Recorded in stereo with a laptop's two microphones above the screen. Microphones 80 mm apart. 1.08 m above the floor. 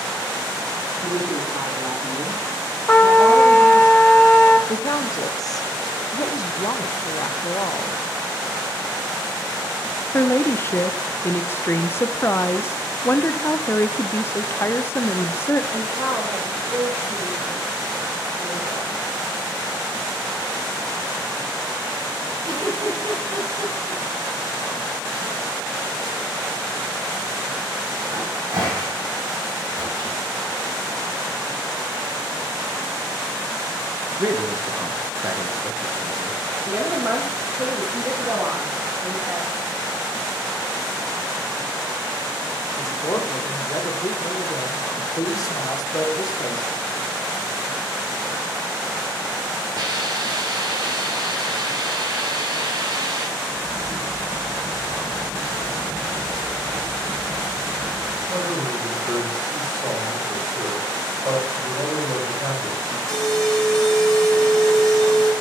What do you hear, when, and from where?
1.0 s a woman speaking: 75° right (ahead or behind), 2 m; by 3.9 s 45° right (ahead or behind), 2.5 m
2.9 s a trumpet: 20° left (ahead or behind), 0.7 m
4.7 s a woman speaking: 50° left (ahead or behind), 0.6 m
10.1 s a woman speaking: 30° left (ahead or behind), 0.5 m
15.7 s a woman speaking: 25° right (ahead or behind), 3 m
22.4 s a giggle: 70° right (ahead or behind), 2.5 m
28.1 s a cupboard door: 55° right (ahead or behind), 5.5 m
34.2 s a man speaking: 30° right (ahead or behind), 0.9 m
36.5 s a woman speaking: 25° right (ahead or behind), 1.6 m
42.8 s a man speaking: 50° left (ahead or behind), 1.3 m
49.8 s a hiss: 60° right (ahead or behind), 2 m
53.4 s a crack: 30° right (ahead or behind), 4 m
58.3 s a man speaking: 50° right (ahead or behind), 5.5 m
63.1 s an alarm: 5° left (ahead or behind), 2.5 m